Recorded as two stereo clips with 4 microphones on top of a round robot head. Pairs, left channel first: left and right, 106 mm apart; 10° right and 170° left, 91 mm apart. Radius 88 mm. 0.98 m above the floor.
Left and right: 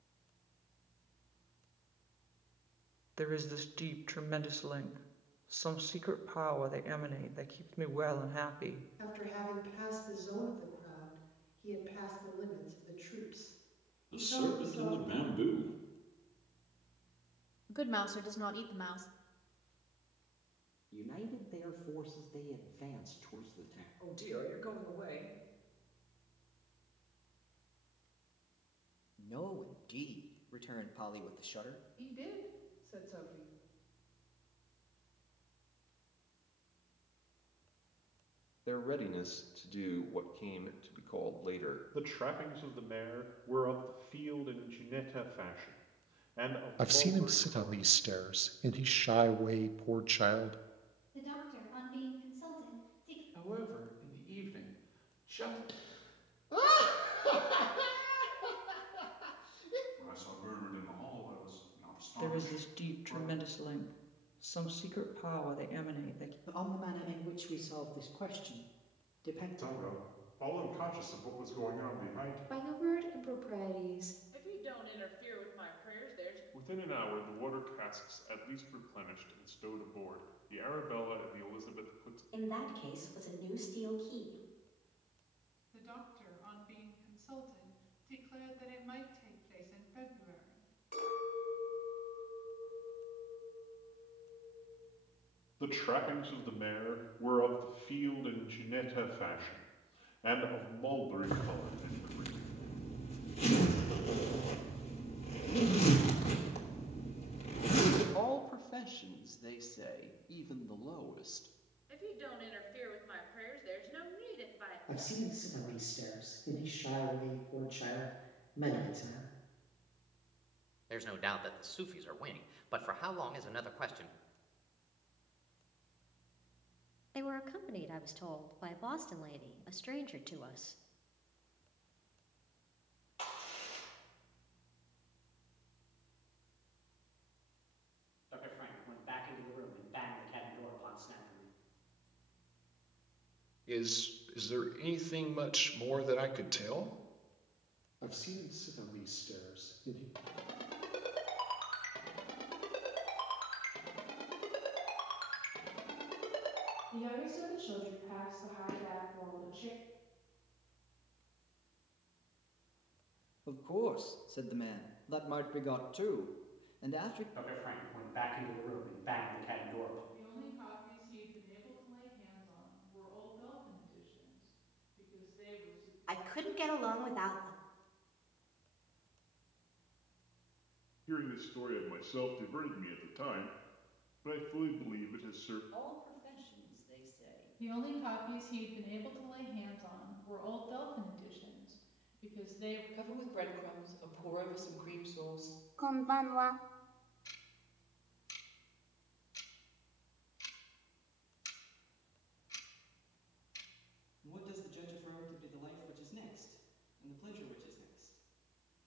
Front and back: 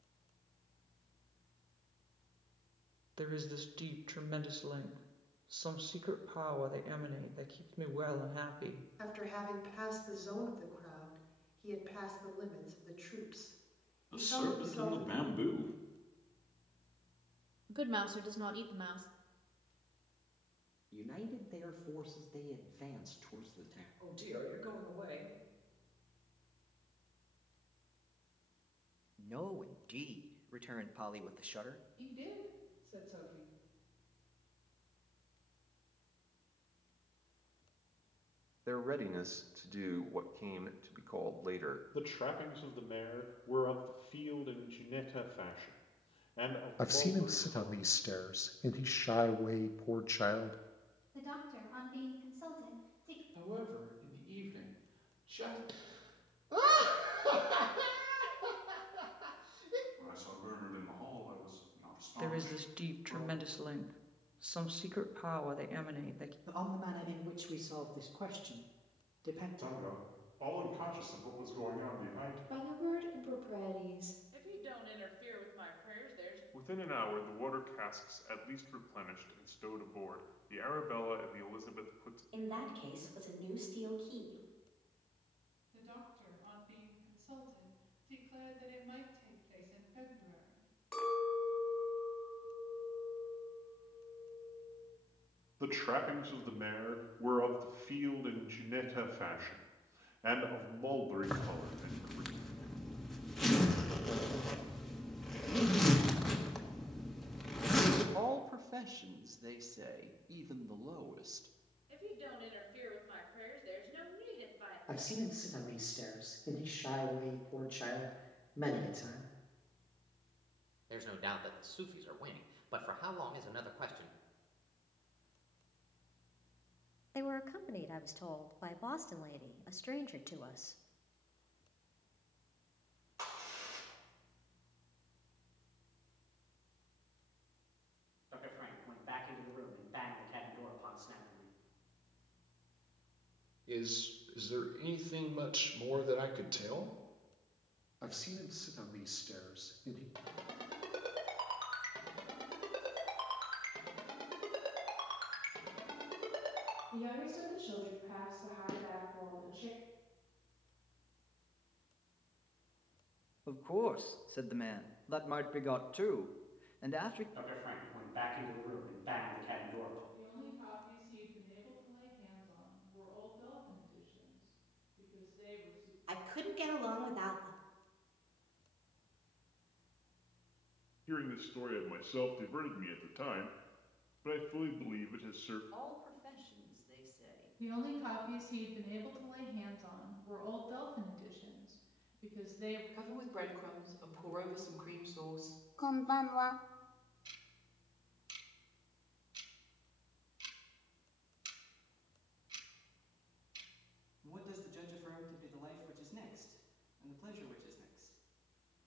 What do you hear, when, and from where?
3.2 s a woman speaking: 155° right, 0.8 m
9.0 s a woman speaking: 80° left, 5.5 m
14.1 s a man speaking: 65° left, 2.5 m
17.7 s a woman speaking: 145° left, 1.2 m
20.9 s a man speaking: 85° left, 1.6 m
24.0 s a man speaking: 150° left, 4 m
29.2 s a man speaking: 95° left, 0.8 m
32.0 s a woman speaking: 160° left, 5 m
38.7 s a man speaking: 110° left, 1.0 m
41.9 s a man speaking: 20° right, 0.8 m
46.8 s a man speaking: 70° right, 0.5 m
51.1 s a woman speaking: 115° left, 4 m
53.3 s a woman speaking: 155° left, 4 m
55.7 s laughter: 130° left, 0.9 m
60.0 s a man speaking: 135° left, 6 m
62.2 s a woman speaking: 90° left, 1.0 m
66.5 s a man speaking: 130° left, 1.8 m
69.6 s a man speaking: 145° left, 4.5 m
72.5 s a woman speaking: 175° right, 3.5 m
74.3 s a woman speaking: 140° left, 2.5 m
76.5 s a man speaking: 55° left, 1.8 m
82.3 s a woman speaking: 150° left, 4.5 m
85.7 s a woman speaking: 175° left, 4.5 m
90.9 s a clink: 75° left, 3 m
95.6 s a man speaking: 115° left, 2.0 m
101.2 s a zipper: 75° left, 1.5 m
108.1 s a woman speaking: 130° left, 1.2 m
111.9 s a woman speaking: 175° right, 3 m
114.9 s a man speaking: 65° left, 1.6 m
120.9 s a man speaking: 175° right, 1.2 m
127.1 s a woman speaking: 20° left, 0.8 m
133.2 s a crack: 115° left, 4 m
138.3 s a man speaking: 130° left, 4.5 m
143.7 s a man speaking: 175° right, 1.3 m
148.0 s a man speaking: 80° left, 1.7 m
150.2 s a ringtone: 130° left, 1.9 m
156.9 s a woman speaking: 150° left, 7.5 m
158.7 s a gunshot: 25° left, 0.7 m
163.5 s a man speaking: 60° left, 0.9 m
167.3 s a man speaking: 150° left, 7 m
170.1 s a woman speaking: 175° left, 6.5 m
176.1 s a woman speaking: 165° left, 1.9 m
181.1 s a man speaking: 45° left, 0.9 m
185.7 s a woman speaking: 95° left, 2.5 m
187.6 s a woman speaking: 120° left, 5.5 m
192.9 s a woman speaking: 100° left, 4 m
195.8 s a woman speaking: 30° right, 0.6 m
197.2 s ticking: 140° left, 0.7 m
204.2 s a man speaking: 115° left, 6 m